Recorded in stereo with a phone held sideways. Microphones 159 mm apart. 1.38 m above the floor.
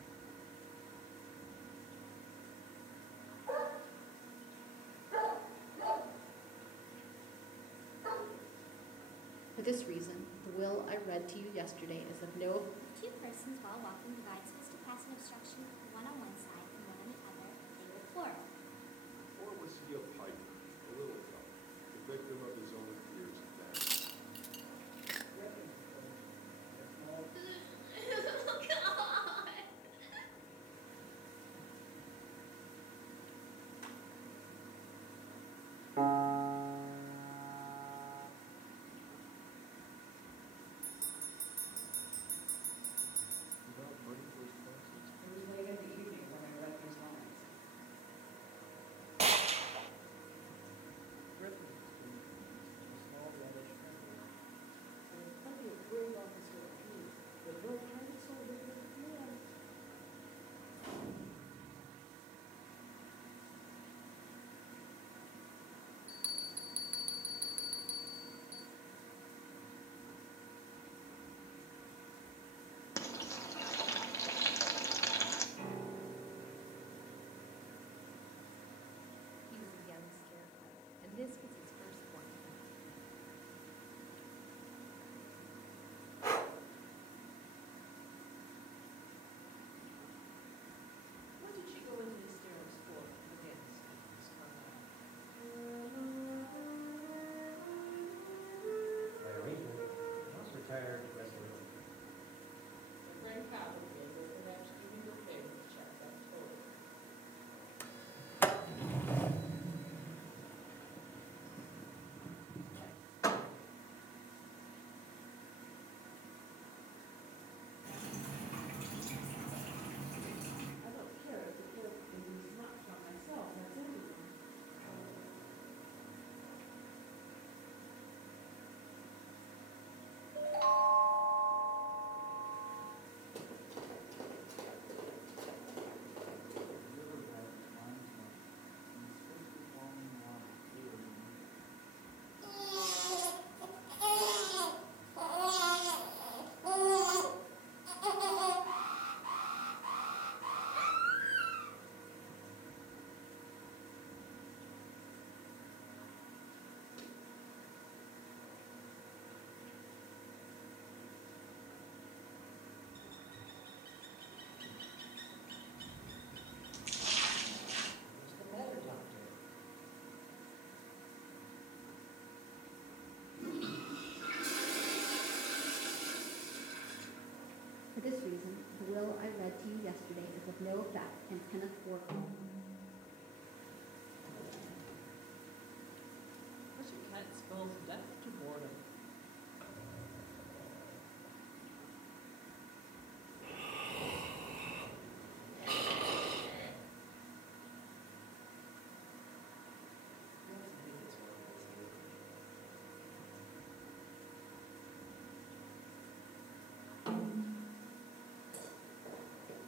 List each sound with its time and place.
3.5 s a dog barking: 15° right (ahead or behind), 1.1 m; by 8.3 s 65° right (ahead or behind), 5 m
9.6 s a woman speaking: 55° left (ahead or behind), 0.9 m
12.8 s a woman speaking: 30° left (ahead or behind), 1.0 m
19.4 s a man speaking: 15° right (ahead or behind), 1.2 m
23.7 s a crack: centre (ahead or behind), 0.6 m
25.3 s a man speaking: 75° right (ahead or behind), 4.5 m
27.4 s crying: 65° right (ahead or behind), 1.9 m
33.8 s crushing: 70° right (ahead or behind), 5 m
36.0 s a piano: 55° right (ahead or behind), 0.8 m
40.8 s a bell: 20° left (ahead or behind), 1.2 m
43.6 s a man speaking: 30° right (ahead or behind), 1.0 m
45.2 s a woman speaking: 85° right, 5.5 m
49.2 s a gunshot: 40° right (ahead or behind), 0.5 m
51.4 s a man speaking: 65° right (ahead or behind), 0.9 m
55.1 s a man speaking: 15° right (ahead or behind), 2.0 m
60.7 s a gunshot: 45° right (ahead or behind), 5.5 m
66.1 s a bell: 10° right (ahead or behind), 0.9 m
73.0 s frying: 20° left (ahead or behind), 0.8 m
75.6 s a piano: 65° right (ahead or behind), 4.5 m
79.5 s a woman speaking: 5° left (ahead or behind), 1.0 m
86.2 s breathing: 20° left (ahead or behind), 1.2 m
91.4 s a woman speaking: 85° right, 3.5 m
95.4 s a flute: 70° right (ahead or behind), 5.5 m
99.2 s a man speaking: 30° right (ahead or behind), 2 m
103.0 s a woman speaking: 50° right (ahead or behind), 4.5 m
107.8 s a sliding door: 15° left (ahead or behind), 0.6 m
113.2 s a door slam: 20° left (ahead or behind), 0.9 m
117.8 s dripping: 75° right (ahead or behind), 4.5 m
120.8 s a woman speaking: 50° right (ahead or behind), 1.5 m
124.8 s a piano: 55° right (ahead or behind), 5 m
130.3 s a chime: 75° right (ahead or behind), 0.6 m
133.3 s running footsteps: 45° right (ahead or behind), 2 m; by 136.7 s 50° right (ahead or behind), 4.5 m
136.8 s a man speaking: 25° right (ahead or behind), 1.9 m
142.4 s a baby crying: 25° right (ahead or behind), 1.9 m
148.7 s an alarm: 65° right (ahead or behind), 5 m
150.7 s a baby crying: 50° right (ahead or behind), 3 m
157.0 s a clap: 50° right (ahead or behind), 3.5 m
162.9 s a bird: 75° right (ahead or behind), 1.1 m
166.7 s a splash: 45° right (ahead or behind), 1.3 m
168.0 s a man speaking: 40° right (ahead or behind), 3.5 m
173.3 s a toilet flushing: 55° right (ahead or behind), 5 m
178.0 s a woman speaking: 60° right (ahead or behind), 0.8 m
182.1 s a snare drum: 15° right (ahead or behind), 2 m
184.1 s a drawer: 20° right (ahead or behind), 1.4 m
186.8 s a woman speaking: 30° right (ahead or behind), 1.4 m
189.6 s a squeak: 10° left (ahead or behind), 2 m
193.3 s snoring: 65° right (ahead or behind), 2.5 m
196.8 s chewing: 60° right (ahead or behind), 4.5 m
200.4 s a man speaking: 85° right, 2.5 m
207.1 s a snare drum: 30° right (ahead or behind), 2 m
208.5 s footsteps: 70° right (ahead or behind), 4 m